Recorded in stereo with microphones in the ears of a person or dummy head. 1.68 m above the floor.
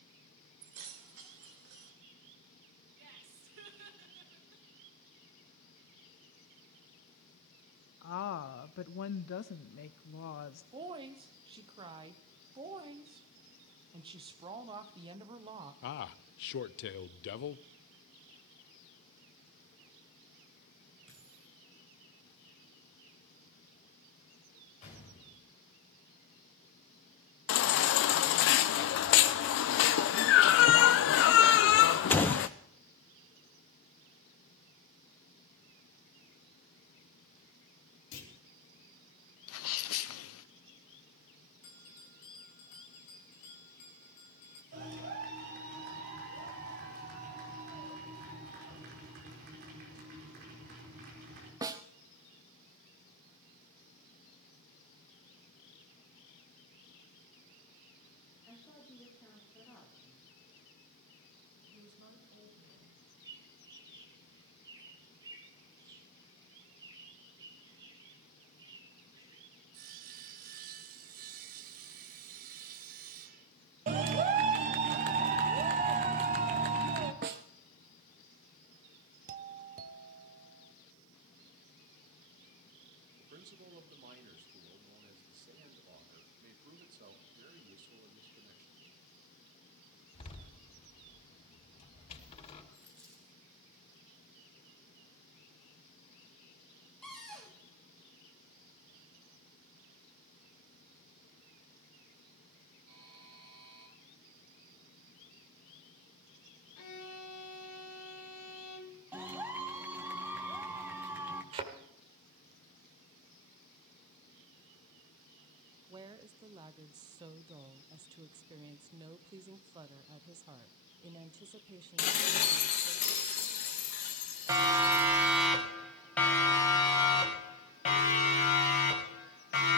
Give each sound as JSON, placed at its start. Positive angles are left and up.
{"t": 0.6, "sound": "keys jangling", "side_deg": -60, "distance_m": 4.0}
{"t": 3.0, "sound": "laughter", "side_deg": -75, "distance_m": 5.0}
{"t": 8.0, "sound": "a woman speaking", "side_deg": 55, "distance_m": 0.5}
{"t": 10.7, "sound": "a woman speaking", "side_deg": -25, "distance_m": 1.1}
{"t": 15.8, "sound": "a man speaking", "side_deg": 60, "distance_m": 0.6}
{"t": 21.1, "sound": "a dropped coin", "side_deg": 5, "distance_m": 8.0}
{"t": 24.8, "sound": "a gunshot", "side_deg": 40, "distance_m": 4.0}
{"t": 27.5, "sound": "a baby crying", "side_deg": 60, "distance_m": 0.8}
{"t": 32.1, "sound": "a door slam", "side_deg": 10, "distance_m": 0.6}
{"t": 38.1, "sound": "a clunk", "side_deg": 75, "distance_m": 4.0}
{"t": 39.5, "sound": "a sneeze", "side_deg": 80, "distance_m": 1.1}
{"t": 41.6, "sound": "a bell", "side_deg": 30, "distance_m": 0.6}
{"t": 44.7, "sound": "a clap", "side_deg": -55, "distance_m": 5.0}
{"t": 51.6, "sound": "a snare drum", "side_deg": -20, "distance_m": 0.8}
{"t": 58.5, "sound": "a woman speaking", "side_deg": 10, "distance_m": 3.5}
{"t": 61.7, "sound": "a woman speaking", "side_deg": -85, "distance_m": 6.5}
{"t": 63.2, "sound": "a bird", "side_deg": -15, "distance_m": 1.9}
{"t": 69.7, "sound": "sawing", "side_deg": -45, "distance_m": 1.0}
{"t": 73.9, "sound": "a clap", "side_deg": -40, "distance_m": 1.2}
{"t": 77.2, "sound": "a snare drum", "side_deg": -30, "distance_m": 0.7}
{"t": 79.3, "sound": "a doorbell", "side_deg": -45, "distance_m": 1.1}
{"t": 83.2, "sound": "a man speaking", "side_deg": -50, "distance_m": 1.8}
{"t": 90.1, "sound": "a door slam", "side_deg": 35, "distance_m": 5.0}
{"t": 92.7, "sound": "a dropped coin", "side_deg": 10, "distance_m": 1.6}
{"t": 97.0, "sound": "a cupboard door", "side_deg": 5, "distance_m": 3.0}
{"t": 102.9, "sound": "a buzzer", "side_deg": -85, "distance_m": 6.5}
{"t": 106.8, "sound": "a violin", "side_deg": 90, "distance_m": 2.0}
{"t": 109.1, "sound": "a clap", "side_deg": -10, "distance_m": 2.0}
{"t": 111.5, "sound": "a thud", "side_deg": -30, "distance_m": 1.8}
{"t": 115.9, "sound": "a woman speaking", "side_deg": -25, "distance_m": 0.6}
{"t": 122.0, "sound": "dishes clattering", "side_deg": 40, "distance_m": 1.1}
{"t": 124.5, "sound": "a siren", "side_deg": -20, "distance_m": 2.5}